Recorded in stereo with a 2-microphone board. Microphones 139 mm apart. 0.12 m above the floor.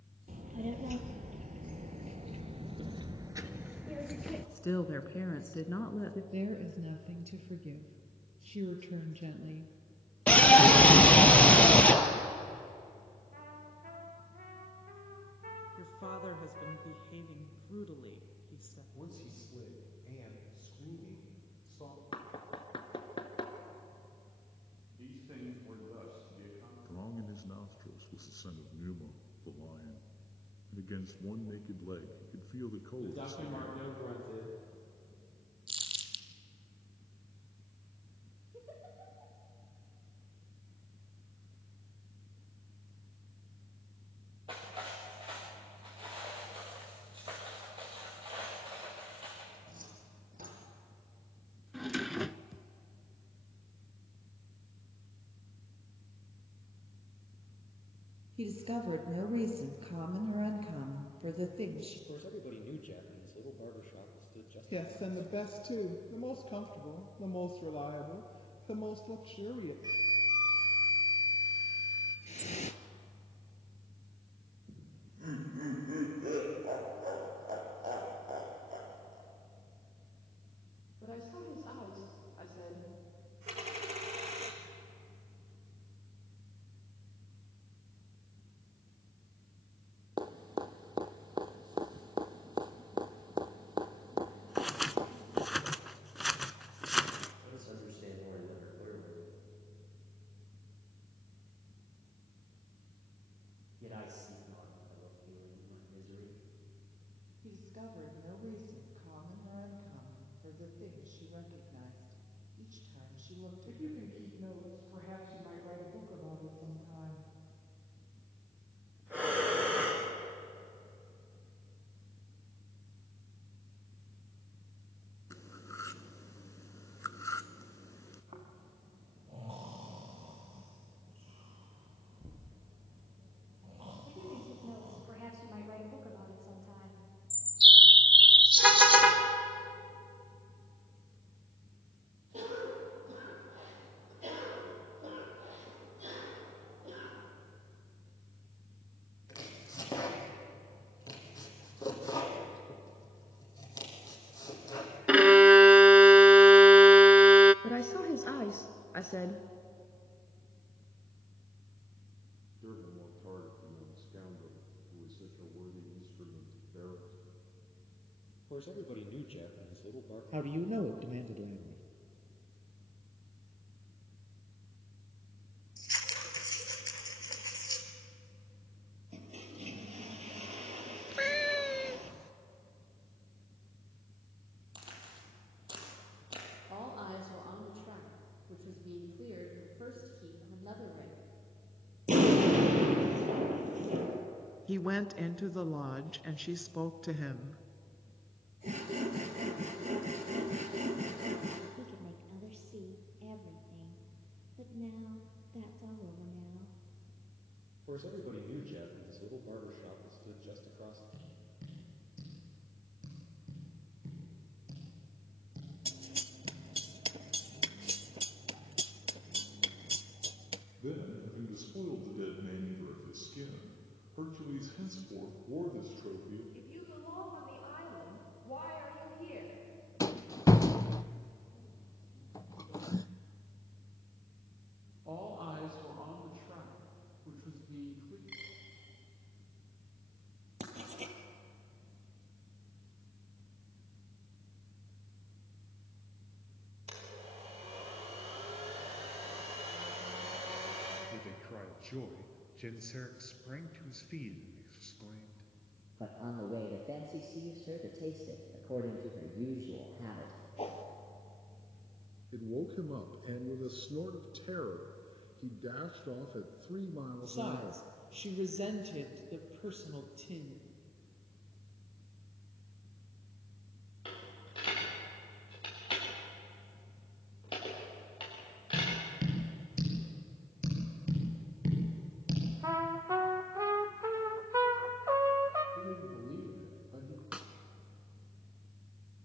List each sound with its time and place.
0.3 s a child speaking: 65° right (ahead or behind), 2.5 m; by 4.5 s centre (ahead or behind), 1.5 m
4.5 s a woman speaking: 20° left (ahead or behind), 1.4 m
6.3 s a woman speaking: 55° right (ahead or behind), 2 m
10.3 s a scream: 10° left (ahead or behind), 2.5 m
13.3 s a trumpet: 75° right (ahead or behind), 5 m
15.8 s a woman speaking: 40° left (ahead or behind), 1.8 m
18.9 s a man speaking: 30° left (ahead or behind), 7 m
22.1 s knocking: 35° left (ahead or behind), 1.8 m
25.0 s a man speaking: 40° right (ahead or behind), 9.5 m
26.9 s a man speaking: 25° left (ahead or behind), 1.4 m
33.0 s a man speaking: 45° left (ahead or behind), 5 m
35.7 s crumpling: 40° right (ahead or behind), 1.5 m
38.5 s a giggle: 15° right (ahead or behind), 5 m
44.5 s cutlery clinking: 35° right (ahead or behind), 7.5 m
49.5 s a cupboard door: 75° right (ahead or behind), 4.5 m
51.7 s a drawer: centre (ahead or behind), 0.6 m
58.4 s a woman speaking: 45° right (ahead or behind), 2.5 m
62.1 s a man speaking: 70° left (ahead or behind), 3.5 m
64.7 s a woman speaking: 40° left (ahead or behind), 1.9 m
69.8 s a flute: 30° right (ahead or behind), 1.6 m
72.3 s dripping: 60° left (ahead or behind), 1.0 m
74.7 s laughter: 75° right (ahead or behind), 6 m
81.0 s a woman speaking: 35° left (ahead or behind), 8.5 m
83.5 s a dropped coin: 55° right (ahead or behind), 2.5 m
90.2 s dripping: 30° right (ahead or behind), 0.9 m
94.5 s scissors: centre (ahead or behind), 0.7 m
97.4 s a man speaking: 70° right (ahead or behind), 8 m
103.8 s a man speaking: 60° right (ahead or behind), 7 m
107.4 s a woman speaking: 65° right (ahead or behind), 4.5 m
113.7 s a woman speaking: 35° right (ahead or behind), 6.5 m
119.1 s breathing: 10° right (ahead or behind), 6.5 m
125.3 s cutlery clinking: 20° left (ahead or behind), 0.8 m
128.3 s snoring: 45° right (ahead or behind), 4 m
134.1 s a woman speaking: 20° right (ahead or behind), 8.5 m
137.3 s a bird: 40° right (ahead or behind), 0.9 m
138.6 s a car horn: 10° right (ahead or behind), 4 m
142.3 s a cough: 55° right (ahead or behind), 6 m
149.3 s chopping: 25° left (ahead or behind), 3.5 m
155.1 s a violin: 10° right (ahead or behind), 0.5 m
157.6 s a woman speaking: 15° left (ahead or behind), 2.0 m
162.6 s a man speaking: 30° right (ahead or behind), 3.5 m
168.5 s a man speaking: 45° left (ahead or behind), 2.5 m
170.3 s a man speaking: 55° right (ahead or behind), 2 m
175.8 s scissors: 30° left (ahead or behind), 2.5 m
179.1 s a toilet flushing: 55° right (ahead or behind), 1.8 m
181.1 s a cat meowing: 5° left (ahead or behind), 0.6 m
184.8 s a crack: 35° right (ahead or behind), 5 m
186.7 s a woman speaking: 40° right (ahead or behind), 5.5 m
192.1 s an explosion: 65° right (ahead or behind), 3.5 m
194.7 s a woman speaking: centre (ahead or behind), 1.2 m
198.6 s sawing: 60° right (ahead or behind), 2.5 m
201.8 s a woman speaking: 50° right (ahead or behind), 3.5 m
207.9 s a man speaking: 70° right (ahead or behind), 4.5 m
211.1 s tapping: 75° right (ahead or behind), 7.5 m
215.8 s scissors: 40° right (ahead or behind), 0.6 m
220.8 s a man speaking: 70° right (ahead or behind), 5 m
226.5 s a woman speaking: 65° left (ahead or behind), 7.5 m
230.0 s a rattle: 25° left (ahead or behind), 0.6 m
235.1 s a woman speaking: 35° right (ahead or behind), 7 m
238.3 s a dropped coin: 15° right (ahead or behind), 9.5 m
240.6 s writing: 55° right (ahead or behind), 2.5 m
246.9 s a blender: 45° right (ahead or behind), 7 m
251.1 s a man speaking: 5° left (ahead or behind), 3 m
256.0 s a man speaking: 25° right (ahead or behind), 2.5 m
260.6 s a whoosh: 45° left (ahead or behind), 2.5 m
262.3 s a man speaking: 40° right (ahead or behind), 1.7 m
267.2 s a woman speaking: 50° right (ahead or behind), 3 m
274.1 s a dropped coin: 40° left (ahead or behind), 7 m
278.7 s tapping: 80° right, 7.5 m
282.6 s a trumpet: 20° right (ahead or behind), 1.5 m
285.8 s a man speaking: 35° right (ahead or behind), 6.5 m
287.3 s a snare drum: 10° right (ahead or behind), 1.7 m